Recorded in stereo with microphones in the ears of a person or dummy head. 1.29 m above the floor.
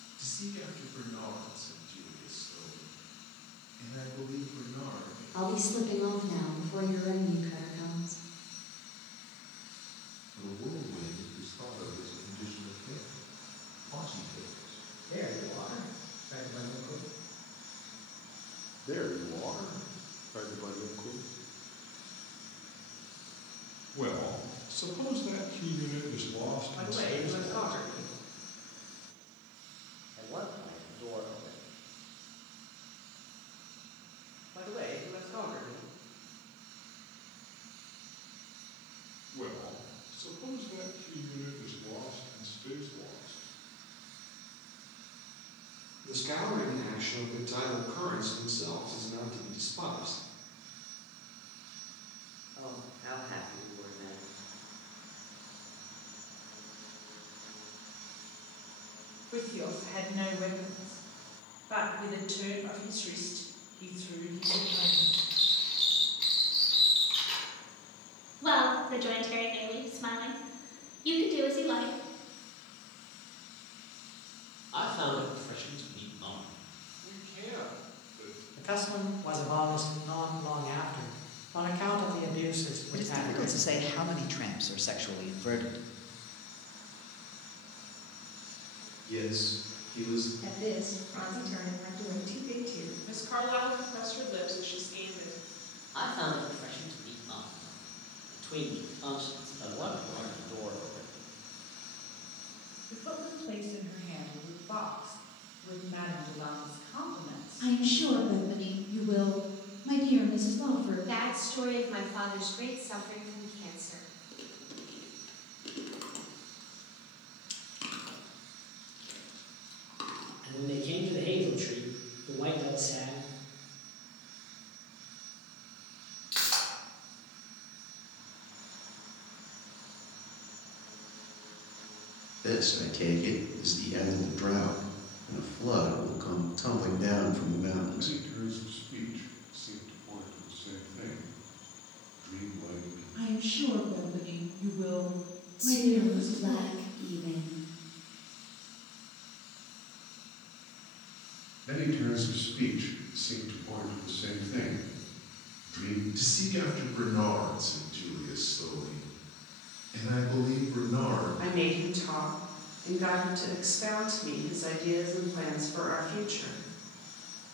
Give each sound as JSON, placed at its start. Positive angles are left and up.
{"t": 0.2, "sound": "a man speaking", "side_deg": 60, "distance_m": 1.1}
{"t": 5.3, "sound": "a woman speaking", "side_deg": 70, "distance_m": 1.0}
{"t": 10.3, "sound": "a man speaking", "side_deg": 80, "distance_m": 1.6}
{"t": 15.1, "sound": "a man speaking", "side_deg": 80, "distance_m": 1.2}
{"t": 18.9, "sound": "a man speaking", "side_deg": 15, "distance_m": 0.5}
{"t": 23.9, "sound": "a man speaking", "side_deg": 80, "distance_m": 0.8}
{"t": 26.8, "sound": "a man speaking", "side_deg": 35, "distance_m": 1.5}
{"t": 30.2, "sound": "a man speaking", "side_deg": -30, "distance_m": 0.6}
{"t": 34.5, "sound": "a man speaking", "side_deg": -10, "distance_m": 0.5}
{"t": 39.3, "sound": "a man speaking", "side_deg": 60, "distance_m": 1.5}
{"t": 46.0, "sound": "a man speaking", "side_deg": -35, "distance_m": 1.2}
{"t": 52.6, "sound": "a man speaking", "side_deg": -50, "distance_m": 0.8}
{"t": 59.3, "sound": "a woman speaking", "side_deg": 25, "distance_m": 1.5}
{"t": 64.4, "sound": "cutlery clinking", "side_deg": 5, "distance_m": 0.8}
{"t": 68.4, "sound": "a woman speaking", "side_deg": 20, "distance_m": 1.9}
{"t": 74.7, "sound": "a man speaking", "side_deg": 30, "distance_m": 1.4}
{"t": 77.0, "sound": "a man speaking", "side_deg": -50, "distance_m": 0.7}
{"t": 78.6, "sound": "a man speaking", "side_deg": 65, "distance_m": 0.9}
{"t": 82.9, "sound": "a man speaking", "side_deg": 60, "distance_m": 0.6}
{"t": 89.1, "sound": "a man speaking", "side_deg": 30, "distance_m": 1.6}
{"t": 90.4, "sound": "a woman speaking", "side_deg": 15, "distance_m": 1.7}
{"t": 93.0, "sound": "a woman speaking", "side_deg": 50, "distance_m": 1.3}
{"t": 95.9, "sound": "a man speaking", "side_deg": 10, "distance_m": 1.2}
{"t": 99.6, "sound": "a man speaking", "side_deg": -15, "distance_m": 0.6}
{"t": 102.9, "sound": "a woman speaking", "side_deg": 40, "distance_m": 1.2}
{"t": 107.6, "sound": "a woman speaking", "side_deg": 75, "distance_m": 0.7}
{"t": 111.1, "sound": "a woman speaking", "side_deg": -10, "distance_m": 2.0}
{"t": 114.3, "sound": "chewing", "side_deg": 30, "distance_m": 0.6}
{"t": 120.4, "sound": "a man speaking", "side_deg": -40, "distance_m": 1.0}
{"t": 126.3, "sound": "a pop", "side_deg": 5, "distance_m": 1.3}
{"t": 132.4, "sound": "a man speaking", "side_deg": 55, "distance_m": 0.9}
{"t": 138.0, "sound": "a man speaking", "side_deg": -35, "distance_m": 0.8}
{"t": 143.2, "sound": "a woman speaking", "side_deg": -55, "distance_m": 1.6}
{"t": 145.6, "sound": "a woman speaking", "side_deg": 20, "distance_m": 0.7}
{"t": 151.7, "sound": "a man speaking", "side_deg": 65, "distance_m": 1.8}
{"t": 156.2, "sound": "a man speaking", "side_deg": -25, "distance_m": 1.8}
{"t": 161.4, "sound": "a woman speaking", "side_deg": -30, "distance_m": 1.9}